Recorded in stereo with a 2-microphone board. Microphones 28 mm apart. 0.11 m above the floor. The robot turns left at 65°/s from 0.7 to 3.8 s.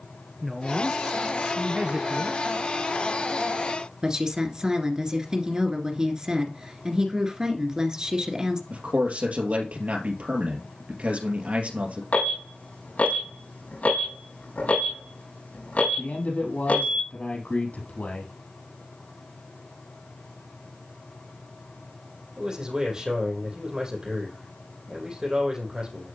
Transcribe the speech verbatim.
No, she hesitated. But she sat silent as if thinking over what he had said, and he grew frightened lest she should answer. Of course, such a lake cannot be permanent, because when the ice melted, the end of it was that I agreed to play. It was his way of showing that he was my superior. At least it always impressed me.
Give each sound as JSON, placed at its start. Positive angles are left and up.
{"t": 0.4, "sound": "a woman speaking", "azimuth_deg": 0, "distance_m": 1.3}
{"t": 4.0, "sound": "a woman speaking", "side_deg": -25, "distance_m": 1.8}
{"t": 8.7, "sound": "a man speaking", "side_deg": -55, "distance_m": 2.5}
{"t": 12.1, "sound": "an alarm", "side_deg": 60, "distance_m": 6.5}
{"t": 16.0, "sound": "a man speaking", "side_deg": 65, "distance_m": 3.5}
{"t": 22.4, "sound": "a man speaking", "side_deg": -30, "distance_m": 3.0}